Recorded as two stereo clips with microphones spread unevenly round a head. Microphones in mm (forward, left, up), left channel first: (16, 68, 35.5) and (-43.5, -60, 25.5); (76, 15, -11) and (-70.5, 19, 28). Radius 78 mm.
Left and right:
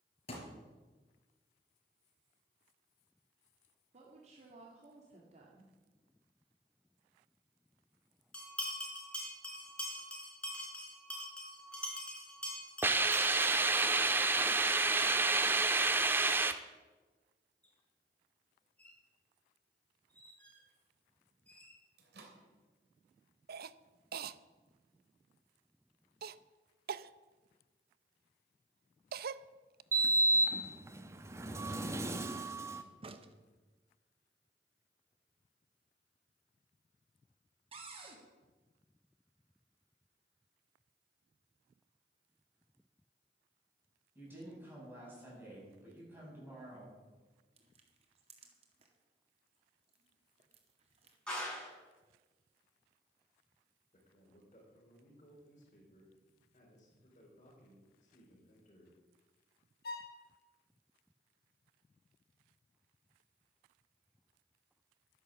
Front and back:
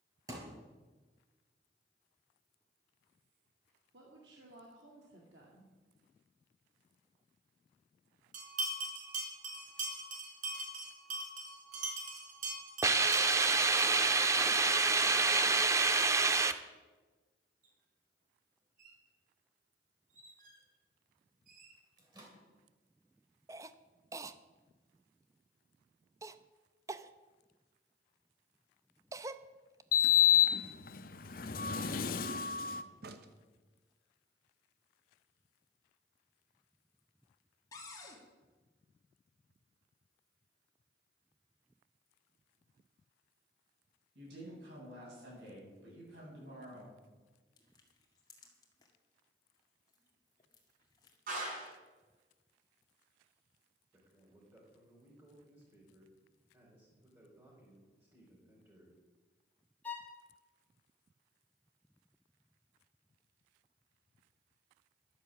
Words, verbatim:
What would Sherlock Holmes have done? You didn't come last Sunday, but you come tomorrow. I looked up from a week old newspaper, as, without knocking, Stephen entered.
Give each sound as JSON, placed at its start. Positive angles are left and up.
{"t": 0.3, "sound": "a thud", "azimuth_deg": 115, "distance_m": 3.5}
{"t": 3.9, "sound": "a woman speaking", "azimuth_deg": -155, "distance_m": 2.0}
{"t": 8.3, "sound": "a bell", "azimuth_deg": 150, "distance_m": 3.5}
{"t": 12.8, "sound": "a hiss", "azimuth_deg": 175, "distance_m": 0.6}
{"t": 17.6, "sound": "a squeak", "azimuth_deg": 145, "distance_m": 3.0}
{"t": 22.0, "sound": "a microwave", "azimuth_deg": -115, "distance_m": 3.0}
{"t": 23.5, "sound": "a cough", "azimuth_deg": -105, "distance_m": 0.6}
{"t": 29.9, "sound": "a sliding door", "azimuth_deg": -40, "distance_m": 0.7}
{"t": 33.0, "sound": "a crack", "azimuth_deg": -155, "distance_m": 1.1}
{"t": 37.7, "sound": "a cupboard door", "azimuth_deg": -65, "distance_m": 2.5}
{"t": 44.1, "sound": "a woman speaking", "azimuth_deg": 170, "distance_m": 8.5}
{"t": 47.6, "sound": "crushing", "azimuth_deg": -65, "distance_m": 2.0}
{"t": 51.3, "sound": "a clap", "azimuth_deg": 150, "distance_m": 9.0}
{"t": 53.9, "sound": "a man speaking", "azimuth_deg": 110, "distance_m": 4.0}
{"t": 59.8, "sound": "a violin", "azimuth_deg": 80, "distance_m": 3.5}